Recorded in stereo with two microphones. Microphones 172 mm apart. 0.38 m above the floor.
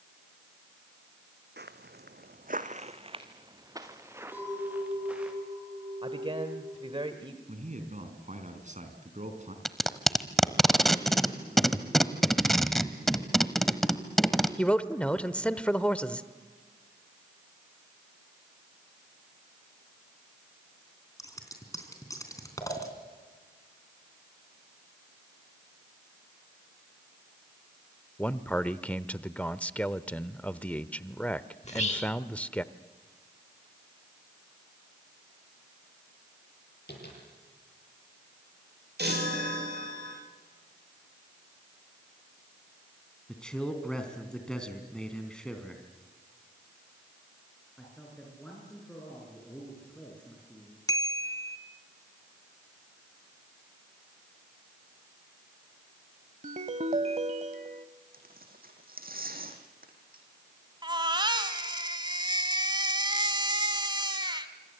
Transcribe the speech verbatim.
I began to be very eager. When he had gone quite out of sight, the girl plunged. He wrote a note and sent for the horses. One party came to the gaunt skeleton of the ancient wreck and found the skeleton. The chill breath of the desert made him shiver. I felt that once and for all the old place must be...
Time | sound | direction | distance
1.6 | footsteps | 75° right (ahead or behind) | 1.7 m
4.3 | a clink | 10° right (ahead or behind) | 8 m
6.0 | a man speaking | 30° right (ahead or behind) | 1.5 m
7.5 | a man speaking | 45° right (ahead or behind) | 4 m
9.7 | tape being pulled | centre (ahead or behind) | 1.1 m
14.6 | a man speaking | 5° left (ahead or behind) | 0.9 m
21.2 | scissors | 20° left (ahead or behind) | 4 m
28.2 | a man speaking | 10° left (ahead or behind) | 0.8 m
31.6 | whispering | 40° left (ahead or behind) | 1.0 m
36.9 | tapping | 65° left (ahead or behind) | 9.5 m
39.0 | a chime | 75° right (ahead or behind) | 9 m
43.3 | a man speaking | 5° left (ahead or behind) | 3.5 m
47.8 | a man speaking | 5° left (ahead or behind) | 6 m
50.9 | a bicycle bell | 20° left (ahead or behind) | 3 m
56.4 | a ringtone | 45° right (ahead or behind) | 0.9 m
58.1 | tearing paper | 60° right (ahead or behind) | 3.5 m
60.8 | a baby crying | 25° right (ahead or behind) | 1.8 m